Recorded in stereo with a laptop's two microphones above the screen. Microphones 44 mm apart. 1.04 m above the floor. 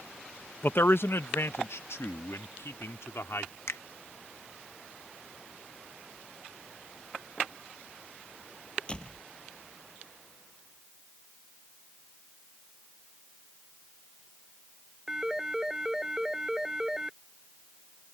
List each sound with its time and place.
0.6 s a man speaking: 45° left (ahead or behind); by 3.5 s 85° left
3.7 s a finger snap: 80° left
8.9 s a door slam: 20° left (ahead or behind)
15.1 s a phone ringing: 15° right (ahead or behind)